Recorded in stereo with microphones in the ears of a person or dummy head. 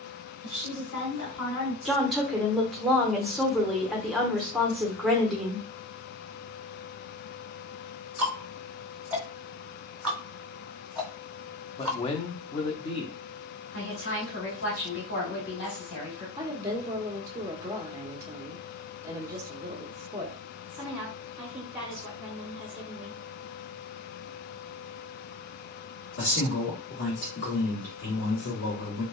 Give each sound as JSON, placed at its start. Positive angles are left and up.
{"t": 0.4, "sound": "a woman speaking", "side_deg": 45, "distance_m": 1.8}
{"t": 1.9, "sound": "a woman speaking", "side_deg": 0, "distance_m": 0.8}
{"t": 8.2, "sound": "ticking", "side_deg": -5, "distance_m": 1.5}
{"t": 11.8, "sound": "a man speaking", "side_deg": 25, "distance_m": 0.5}
{"t": 13.7, "sound": "a woman speaking", "side_deg": 55, "distance_m": 1.6}
{"t": 16.4, "sound": "a woman speaking", "side_deg": -15, "distance_m": 1.0}
{"t": 20.7, "sound": "a woman speaking", "side_deg": -10, "distance_m": 0.8}
{"t": 26.2, "sound": "a man speaking", "side_deg": 55, "distance_m": 1.6}